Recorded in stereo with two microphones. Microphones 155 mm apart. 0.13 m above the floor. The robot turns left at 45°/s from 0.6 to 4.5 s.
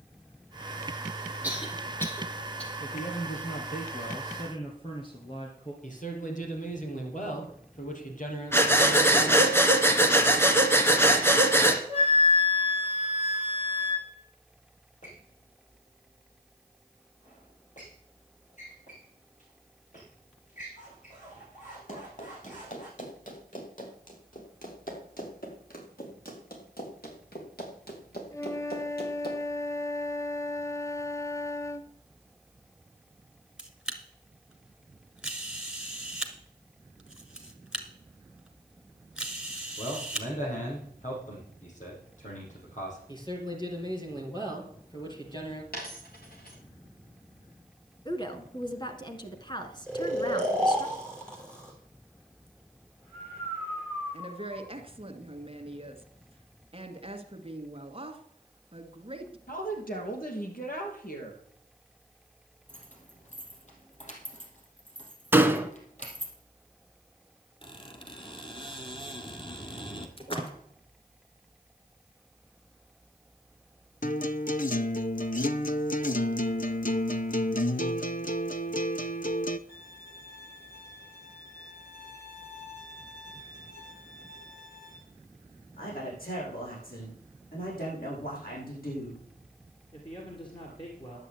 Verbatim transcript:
If the oven does not bake well, set in a furnace of live coal. He certainly did amazingly well, for which he generously... Well, lend a hand, help them, he said, turning to Picasso. He certainly did amazingly well, for which he generously... Udo, who was about to enter the palace, turned round and struck. And a very excellent young man he is. And as for being well off, a great... How the devil did he get out here? I've had a terrible accident, and I don't know what I'm to do. If the oven does not bake well,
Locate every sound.
1.4 s a cough: 10° right (ahead or behind), 4.5 m; by 2.7 s 45° left (ahead or behind), 4.5 m
2.8 s a man speaking: 115° left, 2 m; by 5.7 s 40° left, 2 m
5.8 s a man speaking: 55° left (ahead or behind), 3.5 m
8.5 s breathing: 15° left (ahead or behind), 1.5 m
11.9 s a flute: 40° left (ahead or behind), 6 m
15.0 s a squeak: 55° left (ahead or behind), 6.5 m
21.9 s running footsteps: 55° left (ahead or behind), 5.5 m; by 29.3 s 85° left, 3.5 m
28.3 s a flute: 20° left (ahead or behind), 0.6 m
33.6 s a camera shutter: 5° right (ahead or behind), 1.6 m
39.8 s a man speaking: 55° left (ahead or behind), 5.5 m
43.1 s a man speaking: 30° left (ahead or behind), 3.5 m
45.7 s a dropped coin: 75° left (ahead or behind), 3.5 m
48.0 s a woman speaking: 30° left (ahead or behind), 1.6 m
49.9 s snoring: 5° left (ahead or behind), 2.5 m
54.1 s a woman speaking: 35° right (ahead or behind), 1.5 m
59.5 s a woman speaking: 65° left (ahead or behind), 3 m
62.7 s keys jangling: 50° left (ahead or behind), 3 m
65.3 s a door slam: 15° right (ahead or behind), 1.0 m
67.6 s a squeak: 35° left (ahead or behind), 1.6 m
70.2 s a splash: 35° left (ahead or behind), 1.9 m
74.0 s a guitar: 60° left (ahead or behind), 0.5 m
79.7 s a violin: 80° left, 8.5 m
85.8 s a man speaking: 75° left (ahead or behind), 8 m
89.9 s a man speaking: 30° left (ahead or behind), 2 m